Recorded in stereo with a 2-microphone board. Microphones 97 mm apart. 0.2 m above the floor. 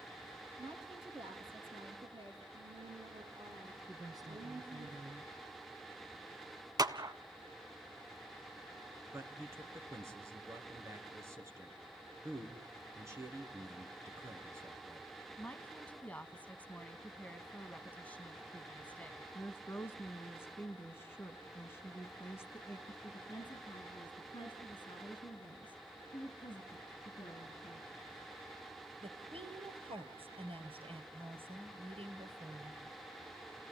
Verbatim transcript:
Not into glass, that's nice because I know it's all. You can start off from there. But he took the quinces and brought them back to his sister, who, when she had eaten them, declared herself dead. Mike came to the office next morning prepared for a repetition of the previous day. Nurse Rosemary's fingers shook as she replaced the egg with the defensive hand was the place for the salvation events. He would hesitate to go in. The Queen of Hearts, announced Aunt Marissa, leading her forward.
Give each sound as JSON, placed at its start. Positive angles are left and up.
{"t": 0.6, "sound": "a woman speaking", "side_deg": -60, "distance_m": 5.5}
{"t": 2.5, "sound": "a woman speaking", "side_deg": -50, "distance_m": 8.5}
{"t": 3.9, "sound": "a woman speaking", "side_deg": -40, "distance_m": 1.9}
{"t": 6.8, "sound": "a clap", "side_deg": -40, "distance_m": 1.3}
{"t": 9.1, "sound": "a man speaking", "side_deg": -30, "distance_m": 3.5}
{"t": 15.4, "sound": "a woman speaking", "side_deg": 15, "distance_m": 1.4}
{"t": 19.4, "sound": "a woman speaking", "side_deg": 25, "distance_m": 1.7}
{"t": 22.9, "sound": "a woman speaking", "side_deg": 55, "distance_m": 2.5}
{"t": 29.0, "sound": "a woman speaking", "side_deg": -75, "distance_m": 3.5}